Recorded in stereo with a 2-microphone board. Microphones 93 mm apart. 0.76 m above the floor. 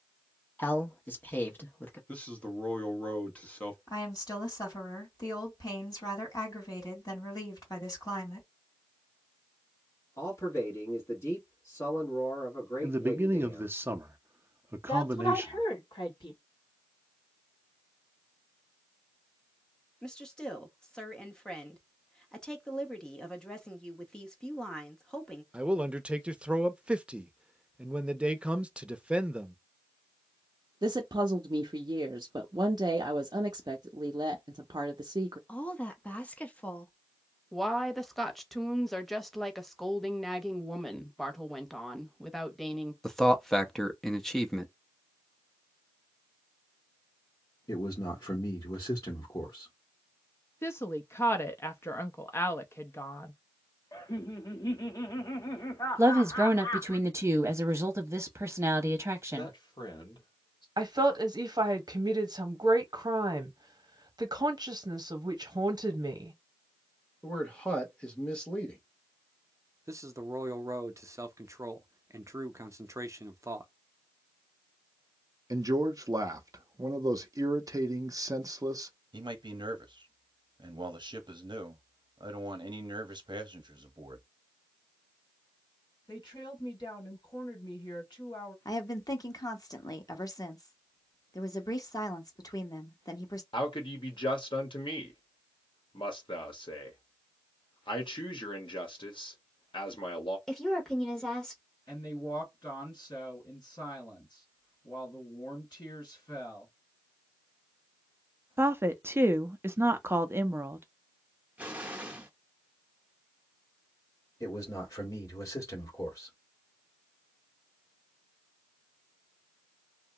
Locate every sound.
0.6 s a man speaking: 20° left (ahead or behind), 0.9 m
2.1 s a man speaking: 15° left (ahead or behind), 1.2 m
3.9 s a woman speaking: 40° left (ahead or behind), 2 m
10.2 s a man speaking: 30° left (ahead or behind), 1.6 m
12.8 s a man speaking: 25° right (ahead or behind), 0.6 m
14.9 s a woman speaking: 55° left (ahead or behind), 1.7 m
20.0 s a woman speaking: 5° left (ahead or behind), 1.0 m
25.5 s a man speaking: 10° right (ahead or behind), 0.5 m
30.8 s a woman speaking: 45° right (ahead or behind), 0.6 m
35.5 s a woman speaking: 15° left (ahead or behind), 0.7 m
37.5 s a woman speaking: 5° left (ahead or behind), 0.7 m
43.0 s a man speaking: 5° left (ahead or behind), 0.6 m
47.7 s a man speaking: 40° left (ahead or behind), 1.2 m
50.6 s a woman speaking: 25° left (ahead or behind), 0.5 m
53.9 s laughter: 40° left (ahead or behind), 0.9 m
56.0 s a woman speaking: 30° right (ahead or behind), 0.7 m
59.4 s a man speaking: 50° left (ahead or behind), 1.5 m
60.8 s a woman speaking: 45° right (ahead or behind), 1.0 m
67.2 s a man speaking: 10° left (ahead or behind), 1.5 m
69.9 s a man speaking: 30° right (ahead or behind), 0.6 m
75.5 s a man speaking: 40° right (ahead or behind), 0.6 m
79.1 s a man speaking: 50° right (ahead or behind), 0.9 m
86.1 s a woman speaking: 50° left (ahead or behind), 2 m
88.7 s a woman speaking: 40° left (ahead or behind), 0.9 m
93.5 s a man speaking: 60° left (ahead or behind), 1.2 m
100.5 s a woman speaking: 5° left (ahead or behind), 0.8 m
101.9 s a woman speaking: 45° left (ahead or behind), 2 m
108.6 s a woman speaking: 25° right (ahead or behind), 0.6 m
111.6 s an explosion: 15° right (ahead or behind), 0.7 m
114.4 s a man speaking: 35° left (ahead or behind), 1.8 m